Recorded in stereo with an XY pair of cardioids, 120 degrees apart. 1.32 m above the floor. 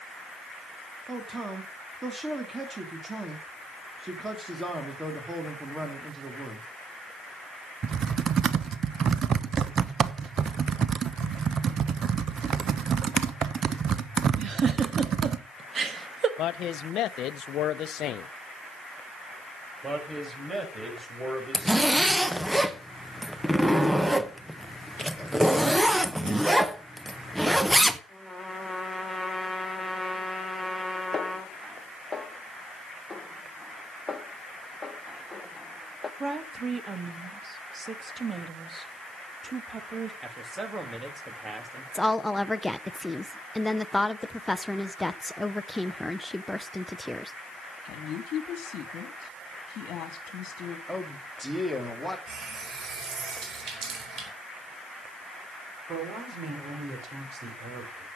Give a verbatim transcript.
Oh, Tom, they'll surely catch you if you try. She clutched his arm as though to hold him from running into the wood. But his methods were the same. But his methods were the same. Fry three onions, six tomatoes, two peppers. After several minutes had passed... And... It's all I'll ever get, it seems. And then the thought of the professor and his debts overcame her, and she burst into tears. Can you keep a secret? He asked Mister Oh dear, what? For a wise man only attacks the arrogant.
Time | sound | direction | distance
1.1 | a man speaking | 20° right | 2.5 m
7.8 | typing on a keyboard | 45° right | 1.0 m
14.4 | a giggle | 45° right | 1.4 m
16.4 | a man speaking | 65° left | 0.7 m
19.8 | a man speaking | 25° right | 5.5 m
21.5 | a zipper | 10° right | 1.2 m
28.1 | a trumpet | straight ahead | 3 m
31.1 | a snare drum | 25° left | 1.0 m
36.2 | a woman speaking | 35° right | 2 m
40.2 | a man speaking | 30° right | 2.5 m
41.9 | a woman speaking | 10° left | 0.6 m
47.9 | a woman speaking | 65° left | 1.8 m
50.9 | a man speaking | straight ahead | 3 m
52.3 | a running tap | 55° right | 3.5 m
55.9 | a man speaking | 50° right | 5.5 m